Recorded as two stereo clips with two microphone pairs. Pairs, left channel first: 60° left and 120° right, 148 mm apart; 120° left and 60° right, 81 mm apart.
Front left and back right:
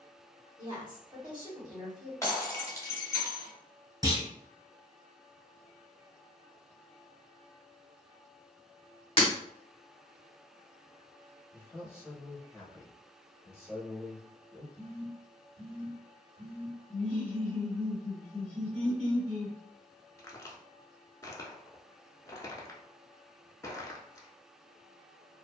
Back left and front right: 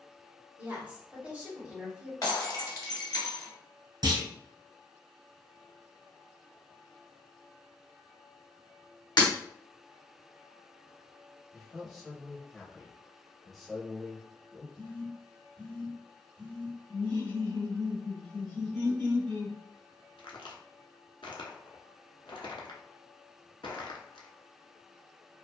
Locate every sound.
0.6 s a woman speaking: 110° right, 1.3 m
2.2 s breaking glass: 125° left, 1.0 m
4.0 s a clunk: 60° right, 1.0 m
9.2 s breaking glass: 110° left, 0.8 m
11.5 s a man speaking: 35° left, 0.9 m
14.8 s a phone buzzing: straight behind, 1.7 m
16.9 s laughter: straight behind, 1.8 m
20.2 s a crack: 130° left, 0.7 m